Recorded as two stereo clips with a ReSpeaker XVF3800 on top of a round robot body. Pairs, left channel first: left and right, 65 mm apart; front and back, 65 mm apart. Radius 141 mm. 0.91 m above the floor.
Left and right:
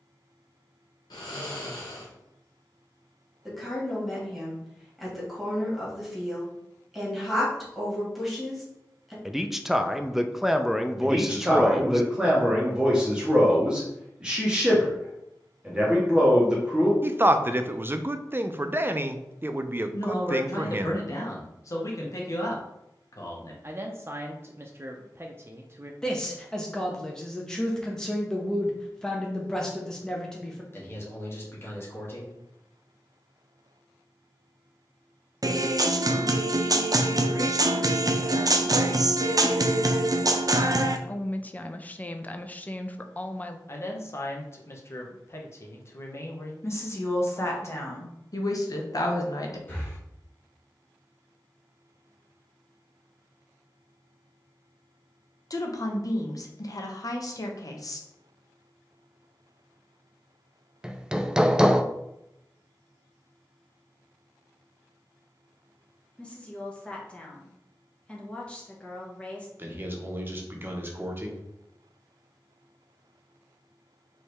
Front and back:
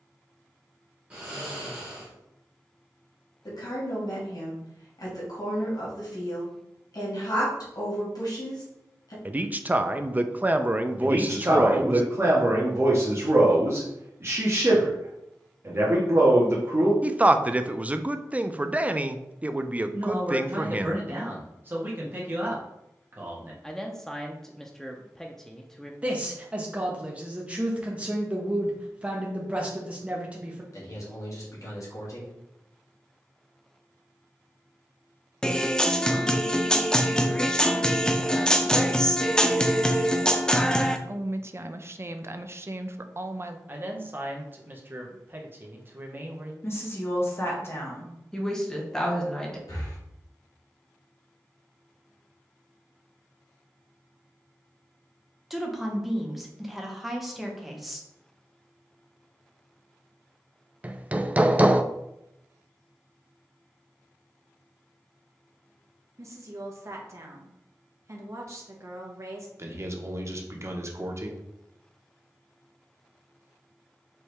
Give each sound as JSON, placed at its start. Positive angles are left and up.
{"t": 1.1, "sound": "snoring", "azimuth_deg": 105, "distance_m": 1.1}
{"t": 3.5, "sound": "a woman speaking", "azimuth_deg": -5, "distance_m": 2.0}
{"t": 9.2, "sound": "a man speaking", "azimuth_deg": -170, "distance_m": 0.5}
{"t": 11.0, "sound": "a man speaking", "azimuth_deg": -160, "distance_m": 1.1}
{"t": 17.0, "sound": "a man speaking", "azimuth_deg": -120, "distance_m": 0.5}
{"t": 19.9, "sound": "a man speaking", "azimuth_deg": 125, "distance_m": 1.2}
{"t": 23.6, "sound": "a man speaking", "azimuth_deg": -80, "distance_m": 0.7}
{"t": 26.0, "sound": "a man speaking", "azimuth_deg": 150, "distance_m": 0.9}
{"t": 30.7, "sound": "a man speaking", "azimuth_deg": 35, "distance_m": 1.8}
{"t": 35.4, "sound": "a guitar", "azimuth_deg": -80, "distance_m": 0.5}
{"t": 41.1, "sound": "a woman speaking", "azimuth_deg": 145, "distance_m": 0.6}
{"t": 43.7, "sound": "a man speaking", "azimuth_deg": 130, "distance_m": 1.0}
{"t": 46.6, "sound": "a woman speaking", "azimuth_deg": 45, "distance_m": 1.5}
{"t": 48.3, "sound": "a woman speaking", "azimuth_deg": 80, "distance_m": 1.1}
{"t": 49.7, "sound": "breathing", "azimuth_deg": 30, "distance_m": 1.6}
{"t": 55.5, "sound": "a woman speaking", "azimuth_deg": 95, "distance_m": 1.0}
{"t": 60.8, "sound": "hammering", "azimuth_deg": -155, "distance_m": 0.5}
{"t": 66.2, "sound": "a woman speaking", "azimuth_deg": 155, "distance_m": 1.3}
{"t": 69.6, "sound": "a man speaking", "azimuth_deg": -145, "distance_m": 1.0}